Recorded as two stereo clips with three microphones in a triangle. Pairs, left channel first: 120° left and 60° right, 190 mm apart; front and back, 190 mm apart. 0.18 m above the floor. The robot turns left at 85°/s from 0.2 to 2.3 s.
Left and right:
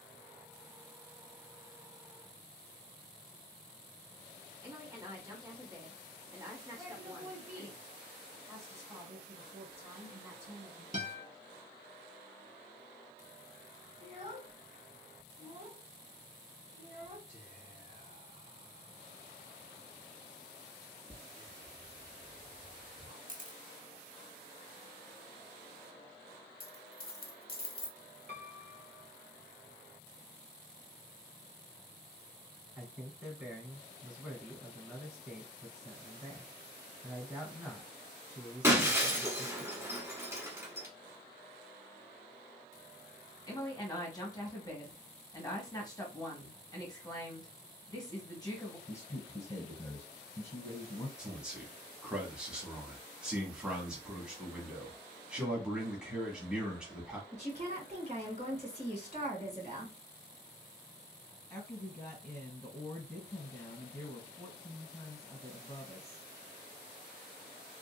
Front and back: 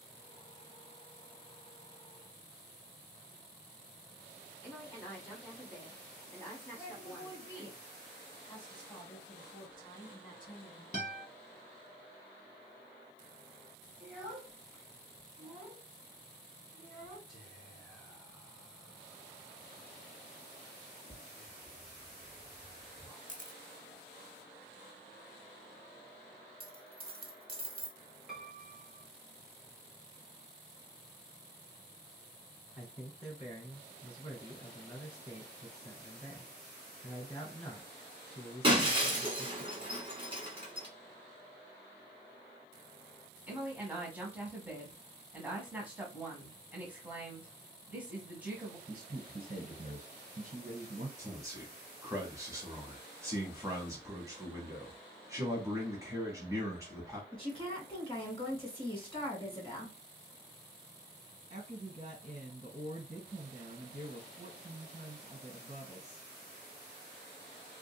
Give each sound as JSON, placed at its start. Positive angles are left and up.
{"t": 4.6, "sound": "a woman speaking", "azimuth_deg": -45, "distance_m": 1.2}
{"t": 6.8, "sound": "a woman speaking", "azimuth_deg": -10, "distance_m": 1.7}
{"t": 10.9, "sound": "a guitar", "azimuth_deg": -30, "distance_m": 1.0}
{"t": 14.0, "sound": "a child speaking", "azimuth_deg": -100, "distance_m": 1.4}
{"t": 17.3, "sound": "whispering", "azimuth_deg": -95, "distance_m": 2.5}
{"t": 23.3, "sound": "a camera shutter", "azimuth_deg": -30, "distance_m": 0.6}
{"t": 26.6, "sound": "a dropped coin", "azimuth_deg": 150, "distance_m": 0.6}
{"t": 28.3, "sound": "a piano", "azimuth_deg": -90, "distance_m": 0.7}
{"t": 32.8, "sound": "a man speaking", "azimuth_deg": 20, "distance_m": 1.4}
{"t": 38.6, "sound": "breaking glass", "azimuth_deg": -130, "distance_m": 1.3}
{"t": 43.5, "sound": "a woman speaking", "azimuth_deg": 115, "distance_m": 1.2}
{"t": 48.9, "sound": "a man speaking", "azimuth_deg": -175, "distance_m": 1.7}
{"t": 51.2, "sound": "a man speaking", "azimuth_deg": -140, "distance_m": 1.3}
{"t": 57.3, "sound": "a woman speaking", "azimuth_deg": -45, "distance_m": 1.6}
{"t": 61.5, "sound": "a woman speaking", "azimuth_deg": 180, "distance_m": 1.8}